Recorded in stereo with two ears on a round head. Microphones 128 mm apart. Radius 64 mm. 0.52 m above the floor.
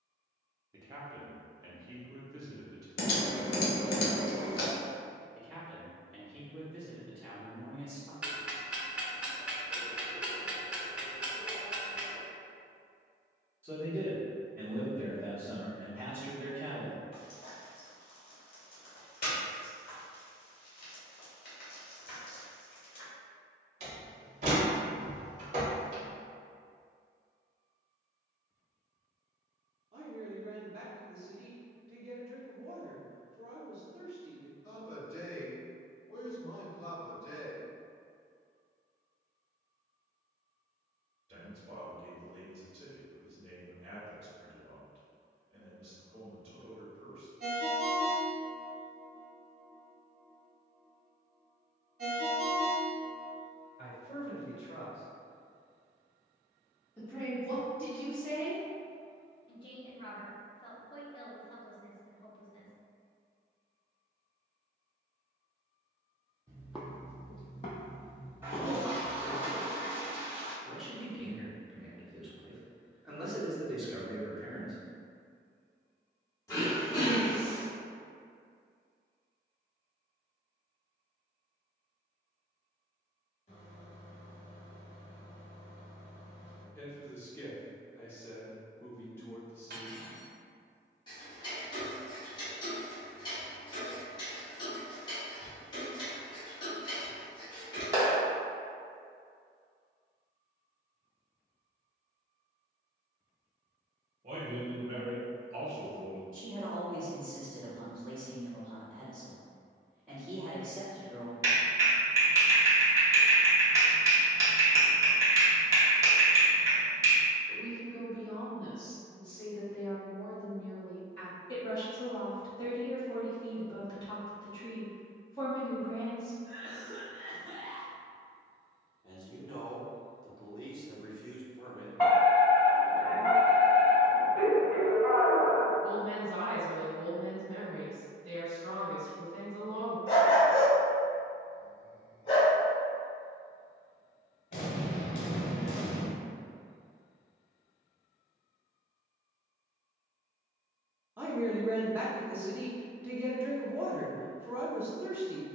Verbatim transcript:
The captain and he who had visited the town. The captain and he who had visited the town were mourning a spot. So they did, and lived there that summer and pastured their cattle. I nearly ran back to the city to get a drink of water, for I was thirsty. Papa Dave? Where's my Papa Dave? Diane's father gave the lady a certificate with his name and address printed on it, and then Missus Coleman took out her purse. I fervently trust. Pray, what did you say? Jane and Robert felt quite ill with helplessness and hopelessness. What should detain her? Demanded his wife. Unless it is the discovery of her parents. Head for the skiff, I said, moving toward the city. I'm Lyndon Merritt, also from the... She had always insisted upon placing him upon a pedestal, and he had accepted her own... We can go beyond this and say that they are more than merely act. It rushes aloft thirty or forty feet above the top of the tree, forming a grand... As you know, the police have refused permit. Old men's eyes are like old men's memories. They are strongest with things alone. I nearly ran back to the city to get a drink of water, for I was thirsty.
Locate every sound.
0.7 s a man speaking: 25° right (ahead or behind), 0.7 m
3.0 s typing on a keyboard: 75° left (ahead or behind), 0.8 m
5.3 s a man speaking: 10° right (ahead or behind), 1.1 m
8.2 s ticking: 5° right (ahead or behind), 0.5 m
13.6 s a man speaking: 20° right (ahead or behind), 1.1 m
17.1 s frying: 75° left (ahead or behind), 1.3 m
23.8 s a door slam: 55° right (ahead or behind), 1.2 m
29.9 s a woman speaking: 40° right (ahead or behind), 0.8 m
34.6 s a man speaking: 25° left (ahead or behind), 1.4 m
41.3 s a man speaking: 45° right (ahead or behind), 1.5 m
47.4 s a ringtone: 60° right (ahead or behind), 1.5 m
53.8 s a man speaking: 45° left (ahead or behind), 1.8 m
57.0 s a woman speaking: 15° left (ahead or behind), 0.8 m
59.5 s a woman speaking: 35° left (ahead or behind), 0.7 m
66.5 s footsteps: 25° right (ahead or behind), 0.7 m; by 69.4 s 75° left (ahead or behind), 2 m
68.4 s a toilet flushing: 20° right (ahead or behind), 1.3 m
70.7 s a man speaking: centre (ahead or behind), 0.9 m
76.5 s throat clearing: 25° left (ahead or behind), 1.1 m
83.5 s a microwave: 50° left (ahead or behind), 1.2 m
86.8 s a man speaking: 20° left (ahead or behind), 1.0 m
89.7 s cutlery clinking: 75° right (ahead or behind), 1.2 m
91.1 s ticking: 30° left (ahead or behind), 1.2 m
97.9 s a clap: 25° right (ahead or behind), 1.0 m
104.2 s a man speaking: 50° right (ahead or behind), 1.1 m
106.3 s a man speaking: 10° right (ahead or behind), 1.2 m
111.4 s a clap: 25° right (ahead or behind), 1.0 m
117.5 s a woman speaking: 30° left (ahead or behind), 1.8 m
121.5 s a woman speaking: 30° left (ahead or behind), 1.3 m
126.4 s a cough: 30° right (ahead or behind), 1.6 m
129.0 s a man speaking: 30° left (ahead or behind), 0.9 m
132.0 s a fire alarm: 15° left (ahead or behind), 1.7 m
135.8 s a woman speaking: 45° right (ahead or behind), 1.3 m
140.1 s a dog barking: 40° left (ahead or behind), 1.0 m
144.5 s an explosion: 60° left (ahead or behind), 0.9 m
151.2 s a woman speaking: 15° right (ahead or behind), 0.6 m